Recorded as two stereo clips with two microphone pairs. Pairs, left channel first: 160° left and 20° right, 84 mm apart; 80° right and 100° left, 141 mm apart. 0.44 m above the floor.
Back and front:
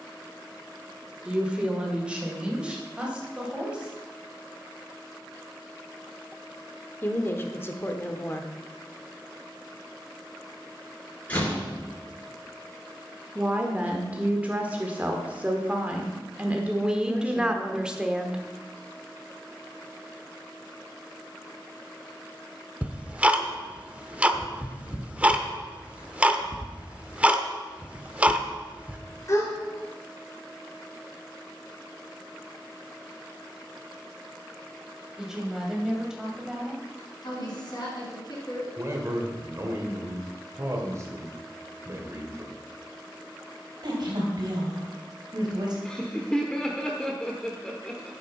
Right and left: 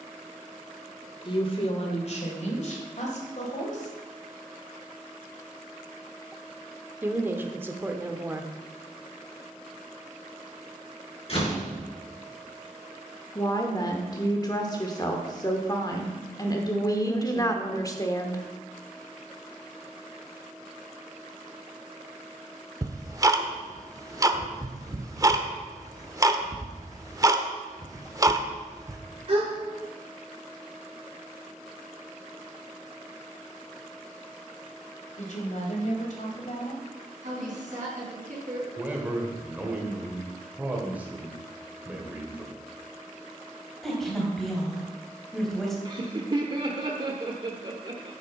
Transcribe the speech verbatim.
Do you feel any change? Asked the horse. Human nature could support no more. Why then do you dress yourself so fine and adorn? We do not understand. Did your mother never talk about it? How he sat at the kicker. However, knowingly, promising, married her. That cannot be all. Your voice.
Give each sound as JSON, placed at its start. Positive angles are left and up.
{"t": 1.2, "sound": "a woman speaking", "azimuth_deg": -80, "distance_m": 1.5}
{"t": 7.0, "sound": "a woman speaking", "azimuth_deg": 155, "distance_m": 0.9}
{"t": 11.3, "sound": "a door slam", "azimuth_deg": -125, "distance_m": 5.5}
{"t": 13.3, "sound": "a woman speaking", "azimuth_deg": -65, "distance_m": 1.0}
{"t": 16.8, "sound": "a woman speaking", "azimuth_deg": -80, "distance_m": 0.9}
{"t": 22.8, "sound": "ticking", "azimuth_deg": 50, "distance_m": 0.9}
{"t": 29.3, "sound": "a gasp", "azimuth_deg": 125, "distance_m": 1.8}
{"t": 35.2, "sound": "a woman speaking", "azimuth_deg": -100, "distance_m": 1.9}
{"t": 37.2, "sound": "a woman speaking", "azimuth_deg": 130, "distance_m": 5.0}
{"t": 38.8, "sound": "a man speaking", "azimuth_deg": 25, "distance_m": 2.0}
{"t": 43.8, "sound": "a woman speaking", "azimuth_deg": 10, "distance_m": 3.0}
{"t": 45.9, "sound": "laughter", "azimuth_deg": 85, "distance_m": 0.9}